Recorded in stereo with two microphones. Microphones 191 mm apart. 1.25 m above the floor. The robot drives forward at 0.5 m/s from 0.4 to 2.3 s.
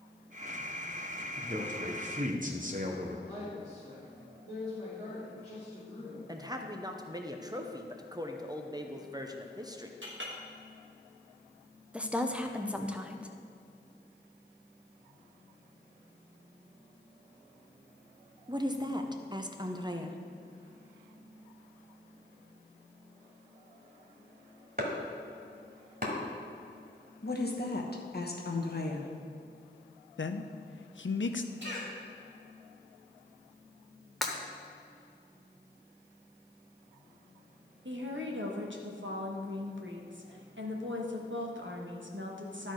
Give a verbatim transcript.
Built great fleets and sailed over. There's my garden, just a ruin. And had we not many a trophy, but according to old Mabel's version of history. This does happen sometimes. What is that? Asked Andrea. What is that? Asked Andrea. Then he makes... He hurried over to the fallen green breeze, and the boys of both armies melted silently.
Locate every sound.
1.4 s a man speaking: 30° right (ahead or behind), 1.1 m; by 3.2 s 45° right (ahead or behind), 0.8 m
3.3 s a woman speaking: 20° right (ahead or behind), 2.5 m
6.3 s a man speaking: 20° right (ahead or behind), 0.6 m
10.0 s a clink: 85° right, 1.4 m
11.9 s a woman speaking: 5° right (ahead or behind), 0.6 m
18.5 s a woman speaking: 25° right (ahead or behind), 0.6 m
24.8 s chopping: 50° right (ahead or behind), 1.4 m
27.2 s a woman speaking: 55° left (ahead or behind), 1.1 m
30.2 s a man speaking: 80° left, 0.5 m
31.6 s a cough: 75° right (ahead or behind), 2.5 m
34.2 s breaking glass: centre (ahead or behind), 1.0 m
37.9 s a woman speaking: 80° right, 1.2 m